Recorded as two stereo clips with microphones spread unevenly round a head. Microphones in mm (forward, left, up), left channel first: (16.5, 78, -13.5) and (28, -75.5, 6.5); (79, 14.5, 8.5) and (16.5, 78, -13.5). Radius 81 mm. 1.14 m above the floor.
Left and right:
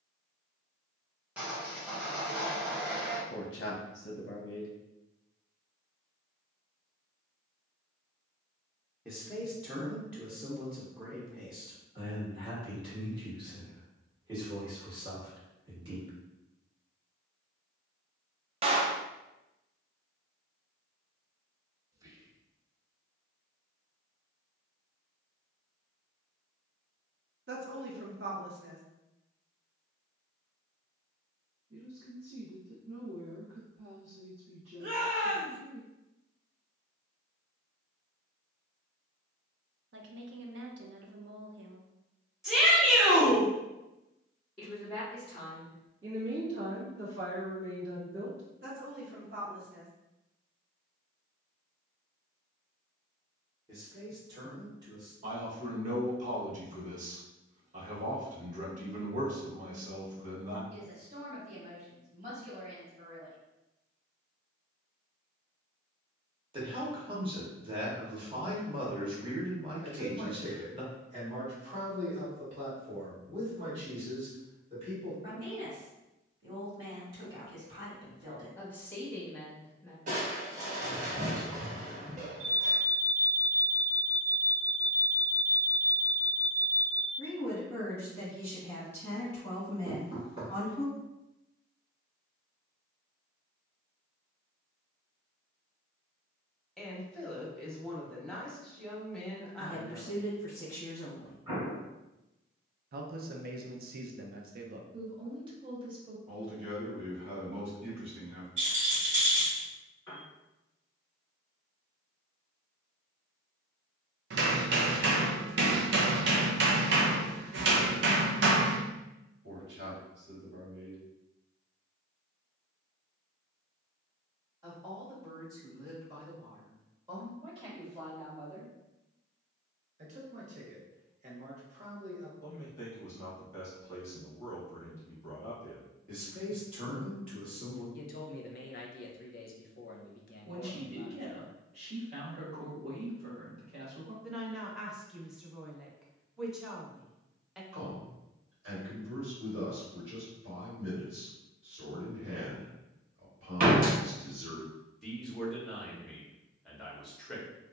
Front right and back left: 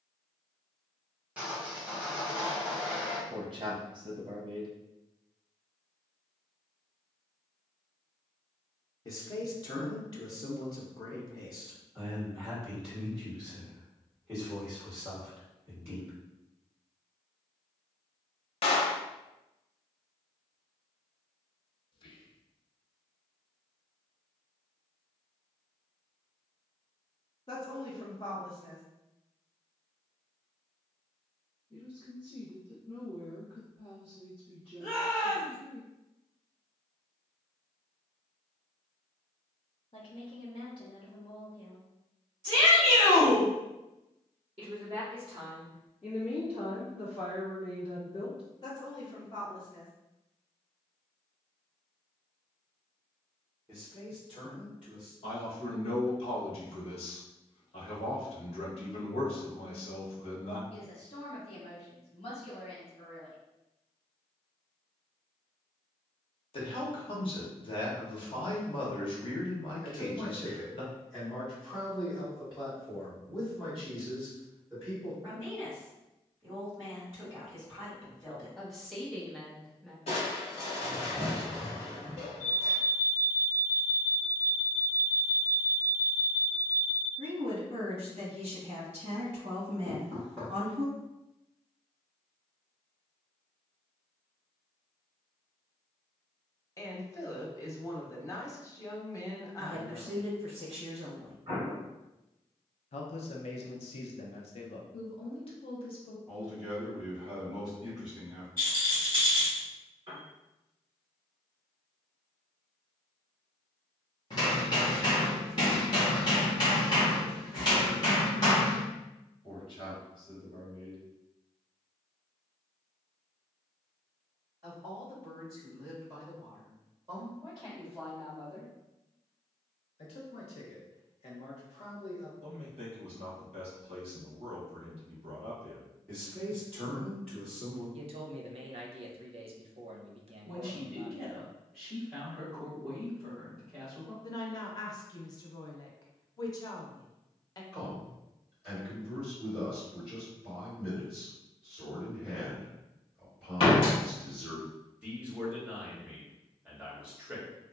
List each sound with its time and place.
1.4 s sawing: 135° right, 1.0 m
3.3 s a man speaking: 105° left, 0.5 m
9.1 s a man speaking: straight ahead, 0.6 m
11.9 s a man speaking: 150° right, 1.5 m
18.6 s a clap: 30° right, 0.5 m
21.9 s whispering: 15° right, 0.6 m
27.5 s a woman speaking: 115° right, 0.6 m
31.7 s a woman speaking: 145° right, 0.9 m
34.8 s a shout: 120° right, 1.3 m
39.9 s a woman speaking: 105° right, 0.6 m
42.4 s a shout: 175° right, 1.0 m
44.6 s a woman speaking: 175° left, 1.5 m
46.0 s a woman speaking: 100° right, 1.3 m
48.6 s a woman speaking: 110° right, 1.0 m
53.7 s a man speaking: 155° right, 1.2 m
55.2 s a man speaking: 45° right, 1.0 m
60.7 s a woman speaking: 40° right, 1.3 m
66.5 s a man speaking: 30° right, 0.9 m
69.8 s a man speaking: 140° right, 1.9 m
75.2 s a woman speaking: 155° right, 1.7 m
78.6 s a woman speaking: 80° left, 0.6 m
80.1 s crushing: 40° right, 1.0 m
82.4 s an alarm: 125° right, 0.5 m
87.2 s a woman speaking: 170° left, 1.2 m
89.8 s knocking: 145° right, 1.4 m
96.8 s a woman speaking: 15° left, 0.9 m
99.6 s a woman speaking: 165° left, 0.9 m
101.5 s an explosion: 160° right, 1.8 m
102.9 s a man speaking: 55° right, 0.5 m
104.9 s a woman speaking: 25° right, 0.9 m
106.3 s a man speaking: 145° right, 0.8 m
108.6 s a rattle: 100° right, 1.3 m
110.1 s a piano: 165° left, 1.3 m
114.3 s hammering: 110° right, 0.5 m
119.4 s a man speaking: 110° right, 1.5 m
124.6 s a woman speaking: 155° right, 1.5 m
127.4 s a man speaking: 140° right, 1.6 m
130.0 s a man speaking: 40° right, 0.9 m
132.4 s a man speaking: 170° left, 0.9 m
136.1 s a man speaking: 130° right, 1.5 m
137.9 s a man speaking: 135° left, 0.5 m
140.4 s a man speaking: 140° right, 1.1 m
144.2 s a woman speaking: straight ahead, 0.7 m
147.7 s a man speaking: 135° right, 1.9 m
153.6 s a door slam: 55° right, 0.8 m
155.0 s a man speaking: 170° left, 0.7 m